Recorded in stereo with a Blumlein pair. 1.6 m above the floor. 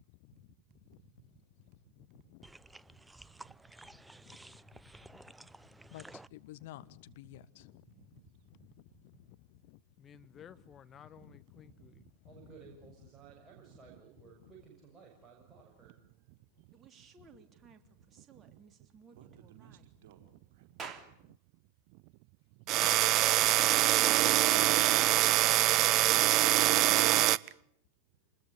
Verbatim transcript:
But it was not to be yet. Men therefore not only quickly... All the good impulses I had ever stifled were quickened to life by the thought of her. It was surely time for Priscilla and Missus Morgan but to the arrive. Dog.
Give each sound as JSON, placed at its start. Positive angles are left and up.
{"t": 2.4, "sound": "chewing", "azimuth_deg": -5, "distance_m": 0.5}
{"t": 5.9, "sound": "a woman speaking", "azimuth_deg": 50, "distance_m": 1.3}
{"t": 10.0, "sound": "a man speaking", "azimuth_deg": 25, "distance_m": 1.1}
{"t": 12.2, "sound": "a man speaking", "azimuth_deg": -15, "distance_m": 7.0}
{"t": 16.7, "sound": "a woman speaking", "azimuth_deg": -25, "distance_m": 3.5}
{"t": 19.1, "sound": "a man speaking", "azimuth_deg": -50, "distance_m": 4.5}
{"t": 20.8, "sound": "a clap", "azimuth_deg": -20, "distance_m": 3.5}
{"t": 22.7, "sound": "a drill", "azimuth_deg": -35, "distance_m": 0.7}
{"t": 27.5, "sound": "a finger snap", "azimuth_deg": -45, "distance_m": 0.7}